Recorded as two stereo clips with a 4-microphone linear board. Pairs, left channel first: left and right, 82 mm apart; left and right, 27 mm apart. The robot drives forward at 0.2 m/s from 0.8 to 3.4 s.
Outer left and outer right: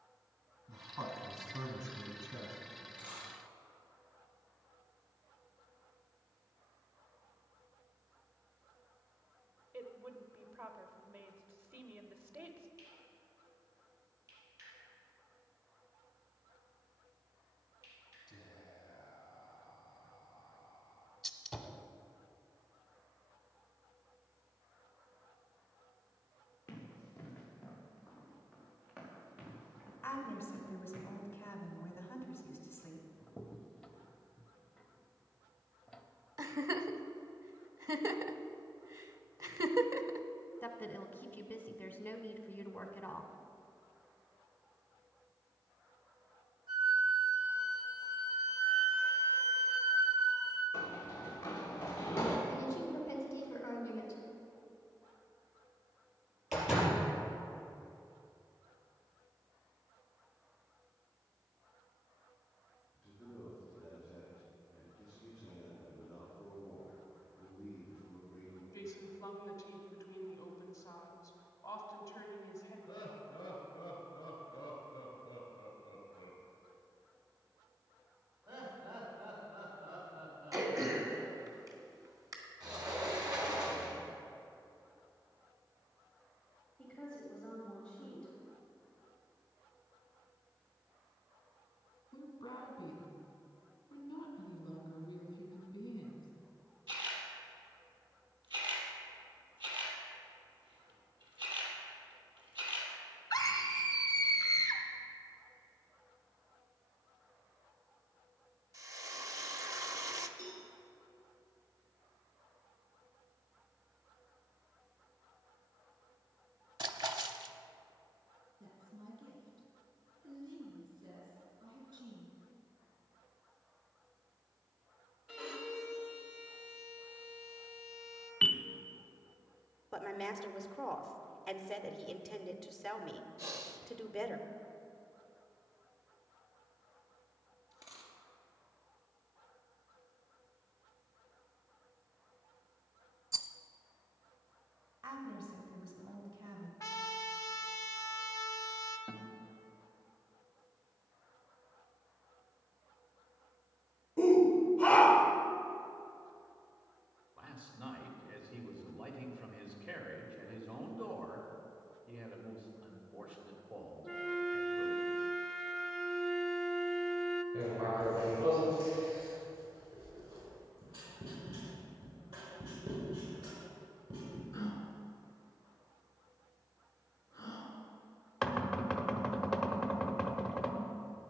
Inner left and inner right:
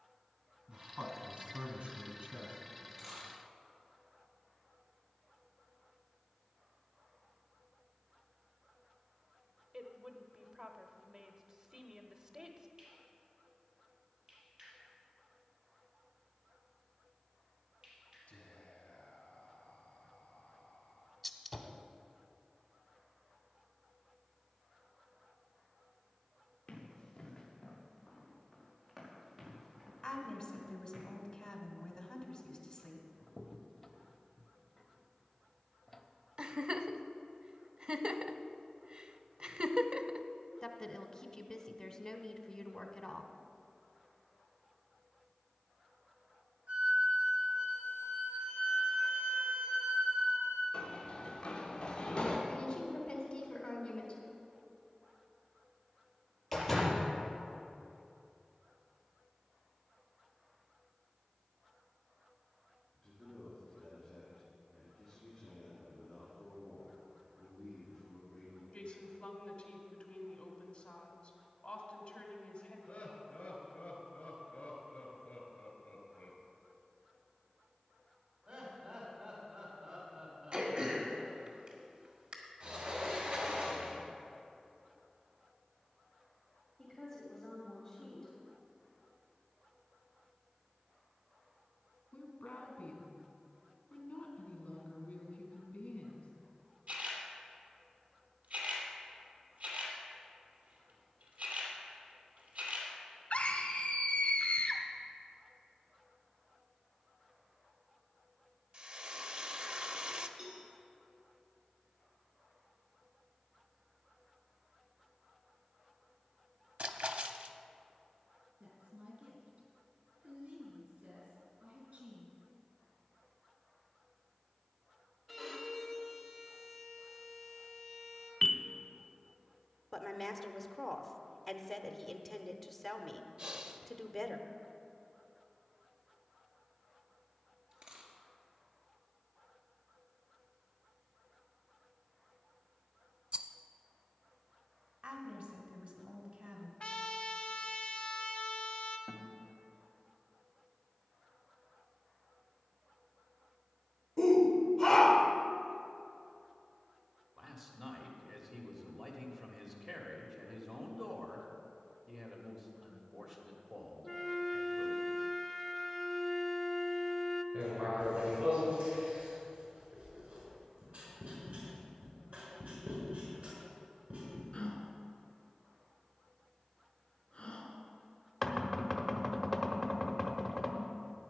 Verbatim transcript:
The hut was furnished with a chest. It wouldn't be proper for the maids to see me in this state. Abner said there was an old cabin where the hunters used to sleep. Except that it'll keep you busy. There's no need for you to work at all. Mention propensity for argument. Took an oath to that effect, and kissing his hand, I went out for a walk, relieved to agree to... Jason flung the teeth between the open sods, often turning his head... Because it was on one sheet. We're browbeaten. We're not any longer real human beings. That's my gift. Please, sis, I have Jean. But my master was cross and said that he intended to sell me to do better. Abner said there was an old cabin. Last night, as he was alighting from his carriage at his own door, he had a most unfortunate fall and broke his... There's Margaret getting closer.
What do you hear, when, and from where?
0.7 s a man speaking: 50° right (ahead or behind), 2.5 m; by 2.6 s 55° right (ahead or behind), 2.5 m
2.9 s a dropped coin: 15° right (ahead or behind), 4.5 m
9.7 s a woman speaking: 30° right (ahead or behind), 0.9 m
12.8 s cutlery clinking: 35° right (ahead or behind), 5 m
18.3 s whispering: 60° left (ahead or behind), 3 m
21.2 s a gunshot: centre (ahead or behind), 0.8 m
26.7 s running footsteps: 30° left (ahead or behind), 4 m; by 31.0 s 30° right (ahead or behind), 7.5 m
30.0 s a woman speaking: 30° left (ahead or behind), 1.6 m
33.2 s a crack: 5° left (ahead or behind), 0.9 m
36.4 s a giggle: 45° right (ahead or behind), 0.5 m
40.6 s a woman speaking: 25° left (ahead or behind), 0.9 m
46.7 s a flute: 80° right, 3.5 m
50.7 s running footsteps: 30° left (ahead or behind), 2.5 m
52.5 s a woman speaking: 30° left (ahead or behind), 2.5 m
56.5 s a door slam: 5° right (ahead or behind), 5 m
62.9 s a man speaking: 5° left (ahead or behind), 4.5 m
68.7 s a woman speaking: 40° left (ahead or behind), 2 m
72.9 s laughter: 55° left (ahead or behind), 4 m
78.5 s laughter: 55° right (ahead or behind), 2.5 m
80.5 s throat clearing: 45° right (ahead or behind), 1.9 m
82.6 s a sliding door: 55° right (ahead or behind), 3 m
86.8 s a woman speaking: 10° left (ahead or behind), 2.5 m
92.1 s a woman speaking: 60° left (ahead or behind), 3.5 m
96.9 s a camera shutter: 70° right (ahead or behind), 2.5 m
103.3 s a scream: 50° left (ahead or behind), 1.7 m
108.7 s frying: 45° right (ahead or behind), 0.6 m
110.4 s a cowbell: 40° right (ahead or behind), 3.5 m
116.8 s a splash: 65° right (ahead or behind), 0.7 m
118.6 s a woman speaking: 75° right (ahead or behind), 4 m
125.3 s a violin: 10° right (ahead or behind), 1.9 m
128.4 s a bell: 5° left (ahead or behind), 0.7 m
129.9 s a woman speaking: centre (ahead or behind), 0.9 m
133.4 s breathing: 40° right (ahead or behind), 0.8 m
137.7 s a dropped coin: 45° right (ahead or behind), 2 m
143.3 s a rattle: 45° right (ahead or behind), 0.5 m
145.0 s a woman speaking: 65° right (ahead or behind), 1.9 m
146.8 s a trumpet: 45° left (ahead or behind), 0.9 m
149.1 s a guitar: 5° right (ahead or behind), 1.4 m
154.2 s a shout: 15° left (ahead or behind), 0.8 m
157.4 s a man speaking: 15° right (ahead or behind), 1.4 m
164.0 s a flute: 5° left (ahead or behind), 0.6 m
167.5 s writing: 70° right (ahead or behind), 5 m
174.5 s a gasp: 40° left (ahead or behind), 2 m
178.4 s knocking: 5° left (ahead or behind), 1.0 m